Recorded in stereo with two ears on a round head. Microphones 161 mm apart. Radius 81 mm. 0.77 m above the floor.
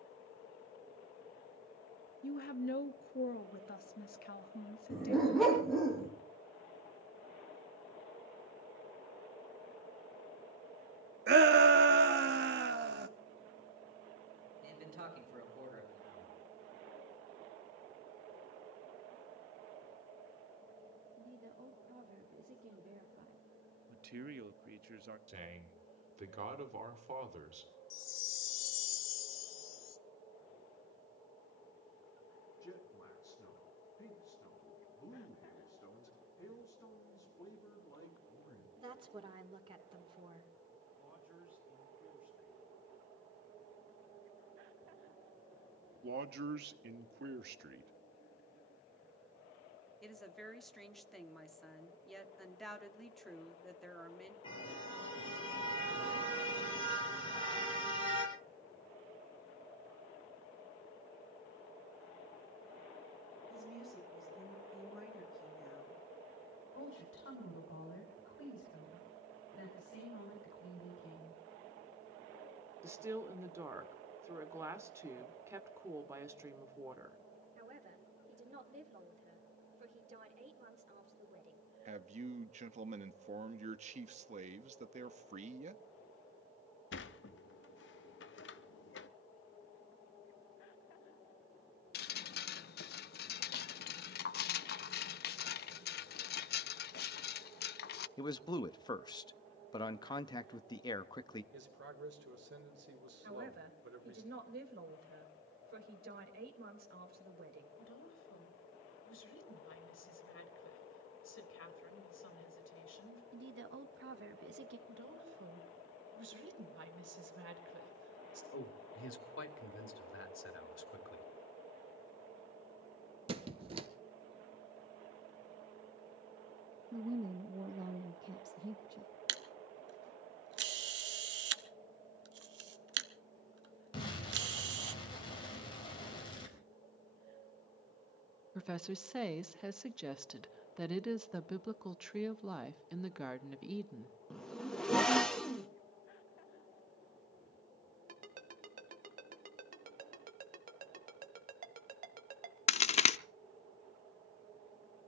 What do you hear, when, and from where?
2.2 s a woman speaking: 55° left (ahead or behind), 1.2 m
4.9 s a dog barking: centre (ahead or behind), 5 m
11.3 s a shout: 60° right (ahead or behind), 1.1 m
14.6 s a man speaking: 50° right (ahead or behind), 7 m
21.2 s a woman speaking: 45° right (ahead or behind), 2 m
23.9 s a man speaking: 55° right (ahead or behind), 0.9 m
25.3 s a man speaking: 40° right (ahead or behind), 3 m
27.9 s a chime: 75° left (ahead or behind), 0.6 m
32.6 s a man speaking: 20° left (ahead or behind), 10 m
38.8 s a woman speaking: 25° right (ahead or behind), 2 m
41.0 s a man speaking: 10° right (ahead or behind), 9.5 m
46.0 s a man speaking: 60° right (ahead or behind), 1.5 m
50.0 s a woman speaking: centre (ahead or behind), 1.7 m
54.4 s a car horn: 30° left (ahead or behind), 7 m
63.5 s a woman speaking: centre (ahead or behind), 9 m
66.8 s a woman speaking: 75° left (ahead or behind), 4.5 m
72.8 s a woman speaking: 15° right (ahead or behind), 1.8 m
77.6 s a man speaking: 40° right (ahead or behind), 2 m
81.8 s a man speaking: 40° right (ahead or behind), 0.8 m
86.9 s a sliding door: 70° left (ahead or behind), 0.8 m
91.9 s dripping: 60° left (ahead or behind), 0.5 m
98.2 s a man speaking: 25° left (ahead or behind), 0.7 m
101.5 s a man speaking: 70° right (ahead or behind), 3.5 m
103.2 s a man speaking: 60° right (ahead or behind), 4 m
107.8 s a woman speaking: 80° left, 3.5 m
113.3 s a woman speaking: 70° right (ahead or behind), 1.8 m
114.9 s a woman speaking: 75° right (ahead or behind), 3.5 m
118.5 s a man speaking: 80° left, 2.5 m
123.3 s a squeak: 30° right (ahead or behind), 1.2 m
126.9 s a woman speaking: 20° right (ahead or behind), 0.8 m
129.3 s a camera shutter: 65° right (ahead or behind), 1.1 m
133.9 s an explosion: 30° left (ahead or behind), 4.5 m
138.6 s a woman speaking: 5° right (ahead or behind), 0.7 m
144.3 s a zipper: 5° left (ahead or behind), 1.1 m
148.1 s a ringtone: 50° right (ahead or behind), 1.9 m
152.7 s a crack: 35° left (ahead or behind), 0.6 m